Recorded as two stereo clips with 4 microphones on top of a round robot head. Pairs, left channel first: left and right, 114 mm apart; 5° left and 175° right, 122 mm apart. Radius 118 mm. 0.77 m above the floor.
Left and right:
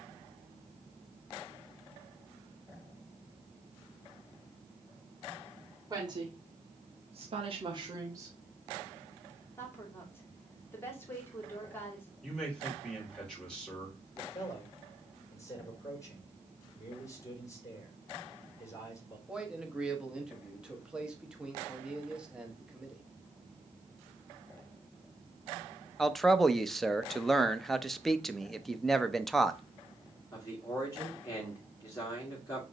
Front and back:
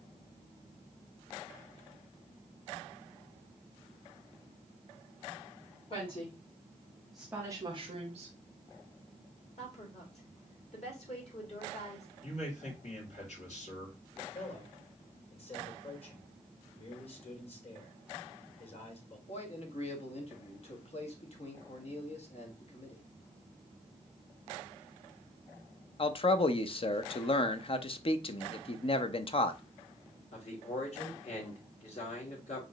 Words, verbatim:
twenty. Spanish mushrooms. Apricot. The best way to adore God is... You may think me impetuous, sir. Philip, instead of approaching, merely stood and stared. His eyes... Quite an agreeable interview took place between Cornelius and the committee. I'll trouble you, sir, to learn how to speak to me if you've never been taught. Of the origin and design of government.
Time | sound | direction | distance
5.9 | a woman speaking | 35° right | 2 m
9.6 | a woman speaking | 20° left | 2.5 m
12.2 | a man speaking | 5° left | 2.5 m
14.2 | a man speaking | 30° left | 3 m
19.3 | a man speaking | 10° right | 1.5 m
26.0 | a man speaking | 5° left | 0.7 m
30.3 | a man speaking | 20° left | 2 m